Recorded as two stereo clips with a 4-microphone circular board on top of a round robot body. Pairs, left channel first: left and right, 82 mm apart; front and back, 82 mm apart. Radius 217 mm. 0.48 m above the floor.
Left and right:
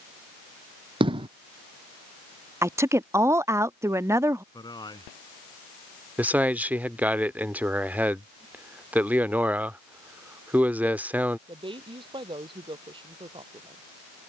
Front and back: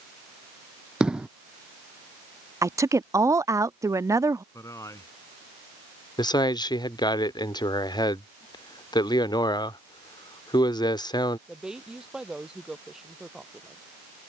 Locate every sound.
1.0 s an explosion: 100° right
2.6 s a woman speaking: 140° right
4.5 s a man speaking: 55° left
6.2 s a man speaking: 20° right
11.5 s a woman speaking: 95° right